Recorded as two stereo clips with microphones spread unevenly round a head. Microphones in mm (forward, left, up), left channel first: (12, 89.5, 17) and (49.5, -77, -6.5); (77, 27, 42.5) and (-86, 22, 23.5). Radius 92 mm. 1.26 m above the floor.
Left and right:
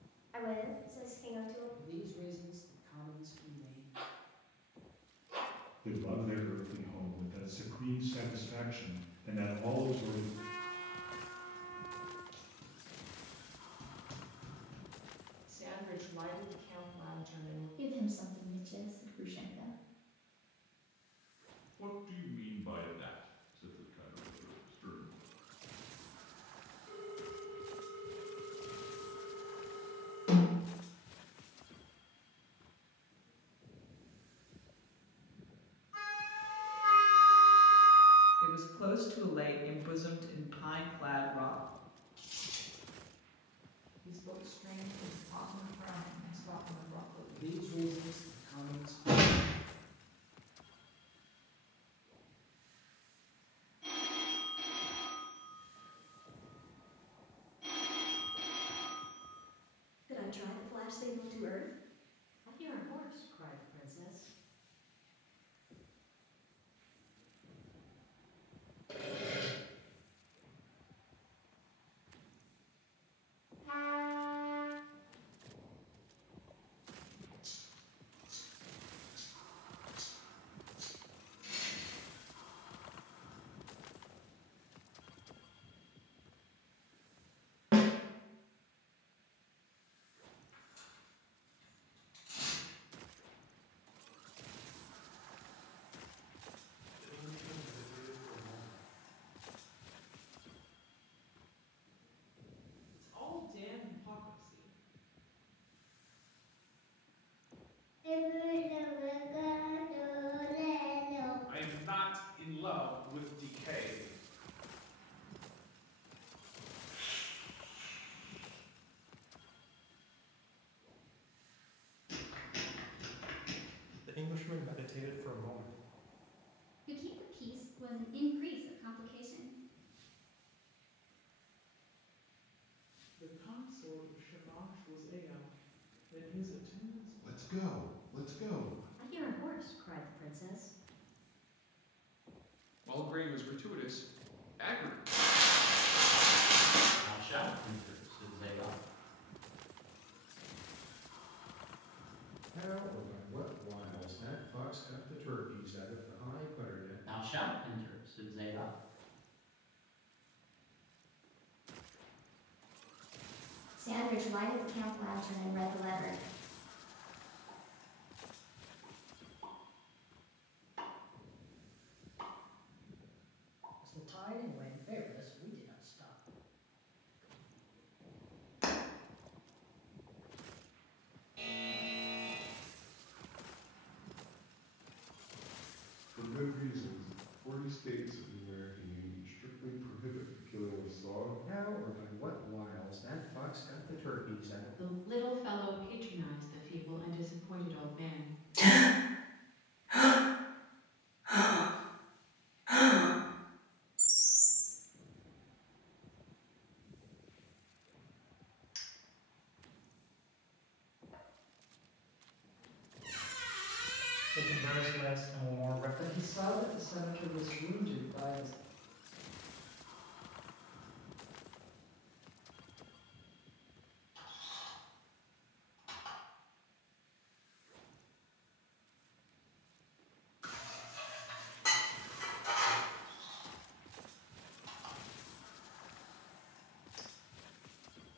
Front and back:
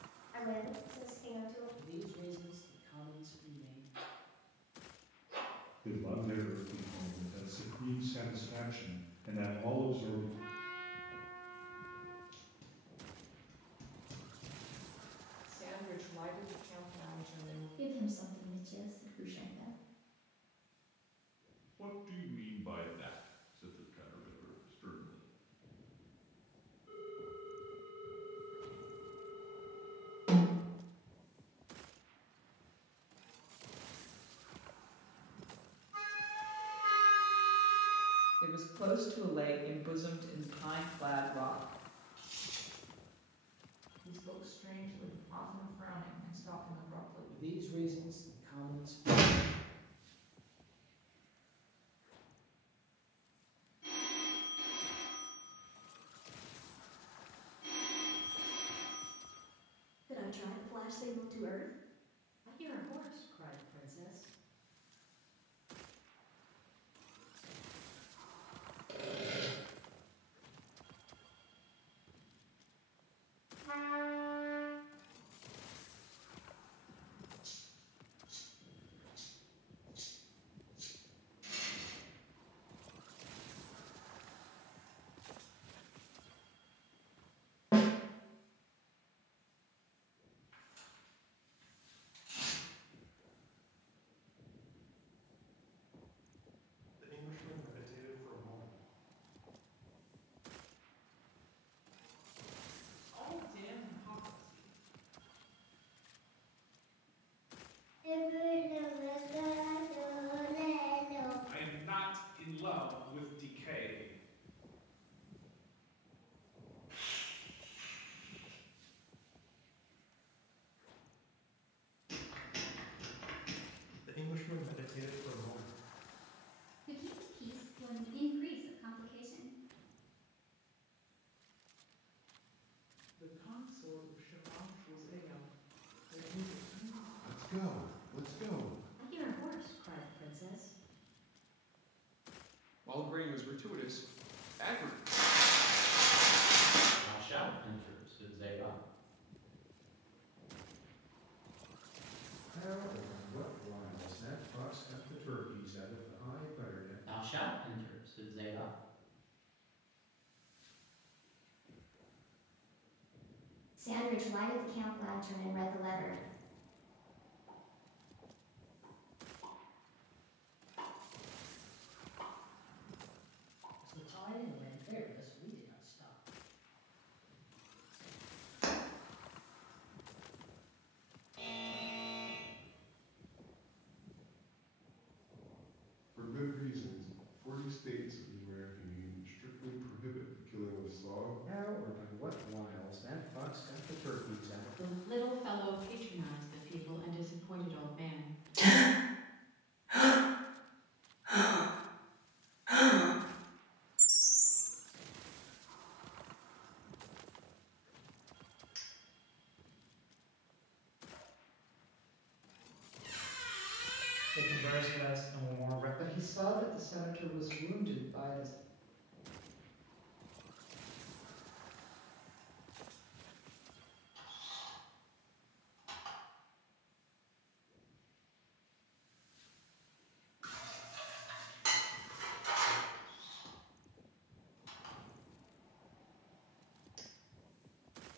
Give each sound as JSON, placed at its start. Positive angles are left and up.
{"t": 0.3, "sound": "a woman speaking", "azimuth_deg": 5, "distance_m": 0.9}
{"t": 1.8, "sound": "a man speaking", "azimuth_deg": -140, "distance_m": 0.8}
{"t": 3.9, "sound": "a zipper", "azimuth_deg": -135, "distance_m": 0.8}
{"t": 5.8, "sound": "a man speaking", "azimuth_deg": -115, "distance_m": 0.6}
{"t": 10.3, "sound": "a trumpet", "azimuth_deg": 100, "distance_m": 1.3}
{"t": 12.3, "sound": "tape being pulled", "azimuth_deg": -35, "distance_m": 0.7}
{"t": 15.5, "sound": "a woman speaking", "azimuth_deg": -90, "distance_m": 0.9}
{"t": 17.8, "sound": "a woman speaking", "azimuth_deg": -130, "distance_m": 0.9}
{"t": 21.8, "sound": "a man speaking", "azimuth_deg": 90, "distance_m": 0.8}
{"t": 26.9, "sound": "a ringtone", "azimuth_deg": 10, "distance_m": 1.0}
{"t": 30.3, "sound": "a snare drum", "azimuth_deg": 105, "distance_m": 1.8}
{"t": 35.9, "sound": "a flute", "azimuth_deg": 120, "distance_m": 1.6}
{"t": 38.4, "sound": "a woman speaking", "azimuth_deg": 120, "distance_m": 0.8}
{"t": 42.2, "sound": "crumpling", "azimuth_deg": 130, "distance_m": 1.9}
{"t": 44.0, "sound": "a woman speaking", "azimuth_deg": -105, "distance_m": 1.5}
{"t": 47.3, "sound": "a man speaking", "azimuth_deg": 160, "distance_m": 0.6}
{"t": 49.0, "sound": "a whoosh", "azimuth_deg": -140, "distance_m": 0.5}
{"t": 53.8, "sound": "a phone ringing", "azimuth_deg": 15, "distance_m": 0.8}
{"t": 60.1, "sound": "a woman speaking", "azimuth_deg": 70, "distance_m": 0.9}
{"t": 62.5, "sound": "a woman speaking", "azimuth_deg": 140, "distance_m": 1.7}
{"t": 68.9, "sound": "sawing", "azimuth_deg": 175, "distance_m": 0.7}
{"t": 73.6, "sound": "a trumpet", "azimuth_deg": 90, "distance_m": 1.7}
{"t": 77.4, "sound": "a dropped coin", "azimuth_deg": -35, "distance_m": 1.3}
{"t": 81.4, "sound": "a rattle", "azimuth_deg": 110, "distance_m": 1.3}
{"t": 87.7, "sound": "a snare drum", "azimuth_deg": -70, "distance_m": 0.5}
{"t": 90.5, "sound": "tearing paper", "azimuth_deg": 130, "distance_m": 1.9}
{"t": 97.0, "sound": "a man speaking", "azimuth_deg": -110, "distance_m": 0.9}
{"t": 102.9, "sound": "a woman speaking", "azimuth_deg": 95, "distance_m": 1.8}
{"t": 108.0, "sound": "singing", "azimuth_deg": 145, "distance_m": 1.5}
{"t": 111.5, "sound": "a man speaking", "azimuth_deg": 40, "distance_m": 0.8}
{"t": 116.9, "sound": "laughter", "azimuth_deg": -150, "distance_m": 0.8}
{"t": 122.1, "sound": "chewing", "azimuth_deg": 90, "distance_m": 0.9}
{"t": 124.1, "sound": "a man speaking", "azimuth_deg": -35, "distance_m": 0.5}
{"t": 126.9, "sound": "a woman speaking", "azimuth_deg": -100, "distance_m": 1.5}
{"t": 133.2, "sound": "a woman speaking", "azimuth_deg": 75, "distance_m": 1.2}
{"t": 137.2, "sound": "a man speaking", "azimuth_deg": 85, "distance_m": 0.6}
{"t": 139.0, "sound": "a woman speaking", "azimuth_deg": 135, "distance_m": 1.1}
{"t": 142.9, "sound": "a man speaking", "azimuth_deg": 115, "distance_m": 0.6}
{"t": 145.1, "sound": "crumpling", "azimuth_deg": -120, "distance_m": 0.5}
{"t": 147.0, "sound": "a man speaking", "azimuth_deg": 130, "distance_m": 1.6}
{"t": 152.5, "sound": "a man speaking", "azimuth_deg": -35, "distance_m": 1.6}
{"t": 157.1, "sound": "a man speaking", "azimuth_deg": -135, "distance_m": 1.1}
{"t": 163.8, "sound": "a woman speaking", "azimuth_deg": -60, "distance_m": 1.1}
{"t": 167.5, "sound": "a pop", "azimuth_deg": -55, "distance_m": 1.3}
{"t": 173.8, "sound": "a man speaking", "azimuth_deg": -50, "distance_m": 1.0}
{"t": 178.6, "sound": "breaking glass", "azimuth_deg": 135, "distance_m": 0.6}
{"t": 181.4, "sound": "a buzzer", "azimuth_deg": -80, "distance_m": 0.5}
{"t": 186.2, "sound": "a man speaking", "azimuth_deg": 80, "distance_m": 1.7}
{"t": 191.5, "sound": "a man speaking", "azimuth_deg": 110, "distance_m": 2.0}
{"t": 194.8, "sound": "a woman speaking", "azimuth_deg": 100, "distance_m": 1.4}
{"t": 198.5, "sound": "a gasp", "azimuth_deg": 120, "distance_m": 1.5}
{"t": 204.0, "sound": "a bird", "azimuth_deg": -145, "distance_m": 0.6}
{"t": 208.8, "sound": "a clink", "azimuth_deg": 75, "distance_m": 0.6}
{"t": 213.0, "sound": "a squeak", "azimuth_deg": -20, "distance_m": 1.6}
{"t": 214.3, "sound": "a man speaking", "azimuth_deg": -160, "distance_m": 0.8}
{"t": 216.0, "sound": "a woman speaking", "azimuth_deg": 150, "distance_m": 1.2}
{"t": 217.5, "sound": "a finger snap", "azimuth_deg": 110, "distance_m": 1.9}
{"t": 224.2, "sound": "a squeak", "azimuth_deg": 125, "distance_m": 0.9}
{"t": 230.4, "sound": "dishes clattering", "azimuth_deg": 170, "distance_m": 0.8}
{"t": 232.9, "sound": "a squeak", "azimuth_deg": -5, "distance_m": 0.6}
{"t": 237.0, "sound": "a clink", "azimuth_deg": 120, "distance_m": 0.5}